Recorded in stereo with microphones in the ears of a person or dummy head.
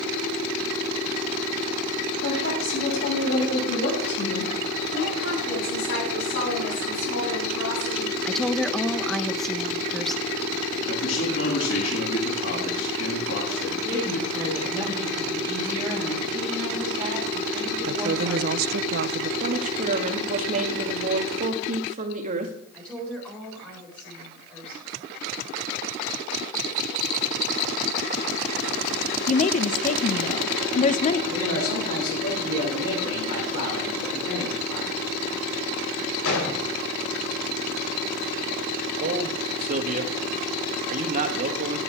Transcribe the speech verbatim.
Perhaps we'll tell you what it would look to you. What confidence inside the solidness and smoldering ferocity. I told her all I had seen on the coast. After some conversation of different topics, Jim Cross said, David declared that nothing could be easier and the feeling on his back. The clothing was all stripped off of the plumage clothing was made with a void four feet from the earth. I told her all I had seen on the coast. You may be mistaken, you know. And there's many. You know, sometimes it doesn't be able to get rain by plowing for the drainage part. Oh, Sylvia, are you not local?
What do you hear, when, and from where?
2.2 s a woman speaking: 80° left, 6 m
4.9 s a woman speaking: 65° left (ahead or behind), 7 m
8.2 s a woman speaking: 5° left (ahead or behind), 0.7 m
10.8 s a man speaking: 85° left, 8 m
13.8 s a woman speaking: 10° right (ahead or behind), 6 m
17.9 s a woman speaking: 45° right (ahead or behind), 0.5 m
19.4 s a woman speaking: 45° right (ahead or behind), 2.0 m
22.7 s a woman speaking: centre (ahead or behind), 3.5 m
29.3 s a woman speaking: 35° left (ahead or behind), 0.6 m
31.3 s a man speaking: 80° left, 8.5 m
36.2 s a gunshot: 75° left (ahead or behind), 4 m
39.0 s a man speaking: 45° right (ahead or behind), 1.4 m